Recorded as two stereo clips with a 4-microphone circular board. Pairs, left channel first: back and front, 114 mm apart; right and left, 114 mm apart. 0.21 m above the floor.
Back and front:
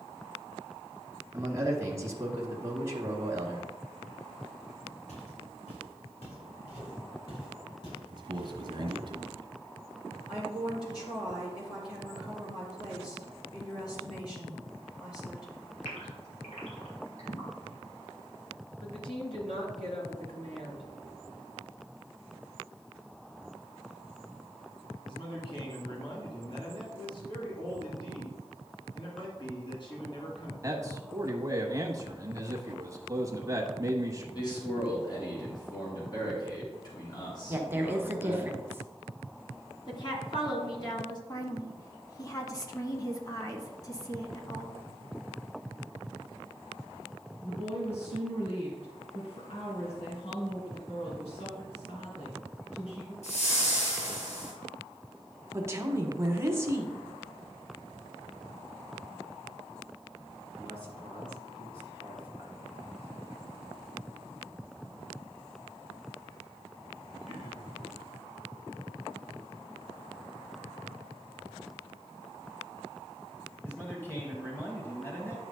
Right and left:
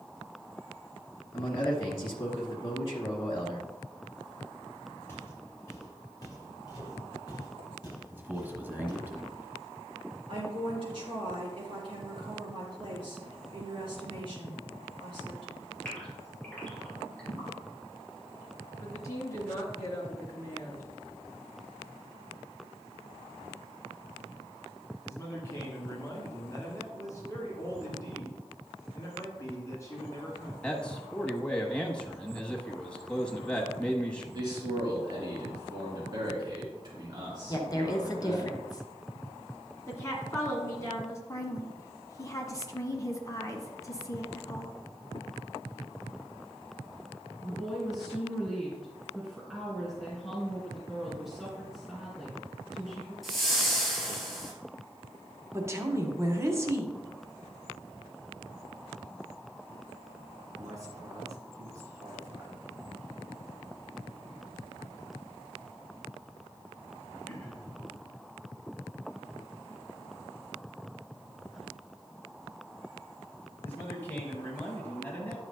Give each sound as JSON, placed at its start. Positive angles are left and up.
{"t": 1.3, "sound": "a man speaking", "azimuth_deg": -55, "distance_m": 1.2}
{"t": 5.1, "sound": "footsteps", "azimuth_deg": -160, "distance_m": 3.5}
{"t": 8.1, "sound": "a man speaking", "azimuth_deg": 25, "distance_m": 1.4}
{"t": 10.3, "sound": "a woman speaking", "azimuth_deg": 130, "distance_m": 3.5}
{"t": 15.8, "sound": "a gasp", "azimuth_deg": -165, "distance_m": 4.0}
{"t": 18.8, "sound": "a woman speaking", "azimuth_deg": -150, "distance_m": 2.5}
{"t": 25.0, "sound": "a man speaking", "azimuth_deg": -150, "distance_m": 2.5}
{"t": 30.6, "sound": "a man speaking", "azimuth_deg": -20, "distance_m": 1.1}
{"t": 34.4, "sound": "a man speaking", "azimuth_deg": 135, "distance_m": 3.0}
{"t": 37.5, "sound": "a woman speaking", "azimuth_deg": -60, "distance_m": 1.3}
{"t": 39.9, "sound": "a woman speaking", "azimuth_deg": -150, "distance_m": 2.5}
{"t": 41.3, "sound": "a woman speaking", "azimuth_deg": -140, "distance_m": 1.3}
{"t": 47.4, "sound": "a woman speaking", "azimuth_deg": 180, "distance_m": 2.5}
{"t": 53.2, "sound": "a whoosh", "azimuth_deg": 180, "distance_m": 2.5}
{"t": 55.5, "sound": "a woman speaking", "azimuth_deg": 45, "distance_m": 1.2}
{"t": 60.6, "sound": "a man speaking", "azimuth_deg": 145, "distance_m": 3.0}
{"t": 67.3, "sound": "throat clearing", "azimuth_deg": -165, "distance_m": 3.5}
{"t": 73.6, "sound": "a man speaking", "azimuth_deg": -140, "distance_m": 1.4}